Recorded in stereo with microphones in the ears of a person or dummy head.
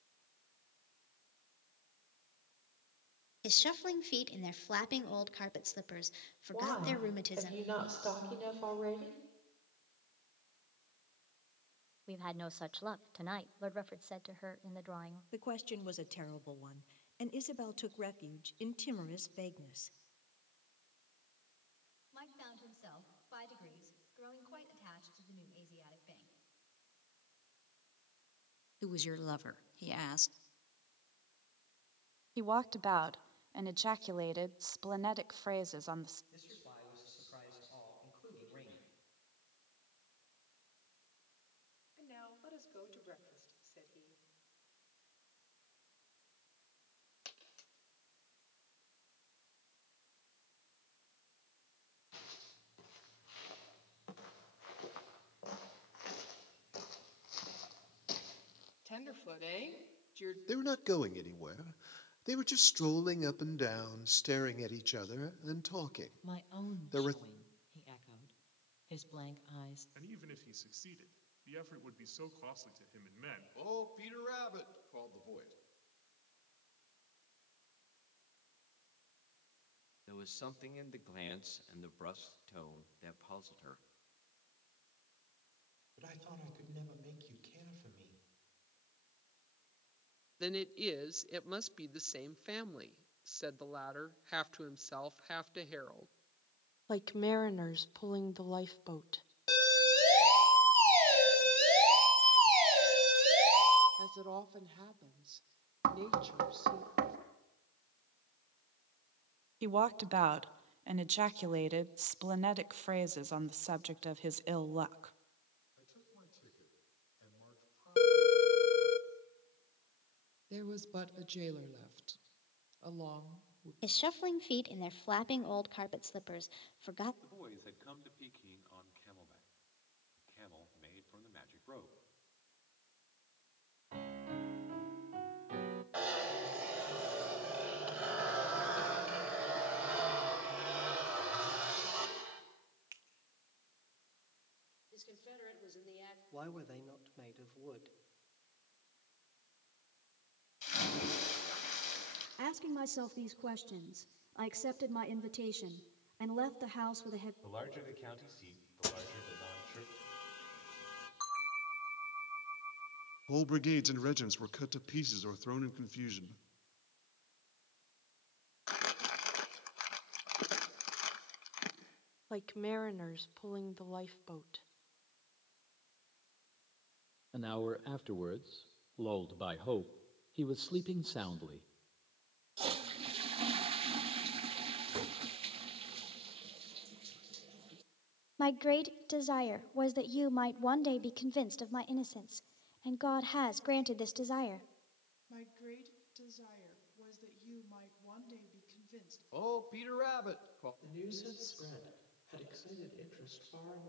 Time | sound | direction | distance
3.4 | a woman speaking | 50° left (ahead or behind) | 1.2 m
6.5 | a woman speaking | 10° right (ahead or behind) | 5 m
12.1 | a woman speaking | 10° right (ahead or behind) | 0.7 m
15.3 | a woman speaking | 40° left (ahead or behind) | 0.9 m
22.1 | a woman speaking | 60° left (ahead or behind) | 6.5 m
28.8 | a woman speaking | 75° left (ahead or behind) | 0.7 m
32.4 | a woman speaking | 20° right (ahead or behind) | 0.5 m
36.3 | a man speaking | 55° left (ahead or behind) | 8 m
42.0 | a woman speaking | 50° left (ahead or behind) | 4.5 m
47.2 | a dropped coin | 50° left (ahead or behind) | 2.5 m
52.1 | footsteps | 65° left (ahead or behind) | 9 m
58.9 | a woman speaking | 35° left (ahead or behind) | 3.5 m
60.5 | a man speaking | 20° left (ahead or behind) | 1.0 m
66.2 | a woman speaking | 35° left (ahead or behind) | 1.5 m
70.0 | a man speaking | 65° right (ahead or behind) | 1.7 m
73.5 | a man speaking | 70° left (ahead or behind) | 2.5 m
80.1 | a man speaking | 40° left (ahead or behind) | 1.2 m
86.0 | a man speaking | 45° right (ahead or behind) | 5 m
90.4 | a woman speaking | centre (ahead or behind) | 0.6 m
96.9 | a woman speaking | 20° left (ahead or behind) | 0.7 m
99.5 | a siren | 25° left (ahead or behind) | 8 m
104.0 | a woman speaking | 25° right (ahead or behind) | 1.7 m
105.8 | knocking | 50° right (ahead or behind) | 1.6 m
109.6 | a woman speaking | 35° right (ahead or behind) | 0.9 m
115.8 | a man speaking | 85° left | 9 m
118.0 | a phone ringing | 35° left (ahead or behind) | 0.9 m
120.5 | a woman speaking | 35° right (ahead or behind) | 1.7 m
123.8 | a woman speaking | 30° left (ahead or behind) | 0.7 m
127.2 | a man speaking | 10° left (ahead or behind) | 2.5 m
133.9 | a piano | 40° right (ahead or behind) | 0.9 m
135.9 | a zipper | 10° right (ahead or behind) | 7.5 m
142.9 | a finger snap | 20° right (ahead or behind) | 1.7 m
144.9 | a woman speaking | 30° left (ahead or behind) | 5 m
146.3 | a man speaking | centre (ahead or behind) | 2 m
150.6 | a splash | 45° left (ahead or behind) | 7 m
152.4 | a woman speaking | 55° right (ahead or behind) | 1.0 m
157.4 | a man speaking | 15° left (ahead or behind) | 4 m
158.8 | an alarm | 75° left (ahead or behind) | 3 m
161.2 | a bell | 60° left (ahead or behind) | 6 m
163.3 | a man speaking | 80° left | 0.8 m
168.7 | crumpling | 70° left (ahead or behind) | 1.5 m
172.3 | a woman speaking | 5° left (ahead or behind) | 0.6 m
177.3 | a man speaking | 5° right (ahead or behind) | 0.8 m
182.6 | a toilet flushing | 30° right (ahead or behind) | 0.5 m
188.4 | a woman speaking | 20° left (ahead or behind) | 0.8 m
195.3 | a woman speaking | 45° left (ahead or behind) | 3.5 m
199.3 | a man speaking | 55° left (ahead or behind) | 0.9 m
200.8 | a woman speaking | 65° left (ahead or behind) | 6 m